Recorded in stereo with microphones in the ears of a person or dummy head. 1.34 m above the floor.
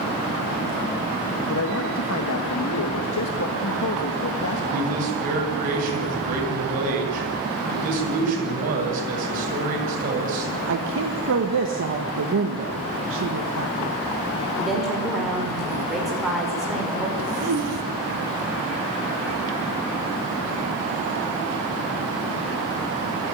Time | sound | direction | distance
1.5 | a man speaking | 85° left | 1.6 m
4.7 | a man speaking | 45° right (ahead or behind) | 7.5 m
10.7 | a woman speaking | 70° right (ahead or behind) | 1.8 m
14.6 | a woman speaking | centre (ahead or behind) | 5.5 m
17.2 | a zipper | 80° right | 5.5 m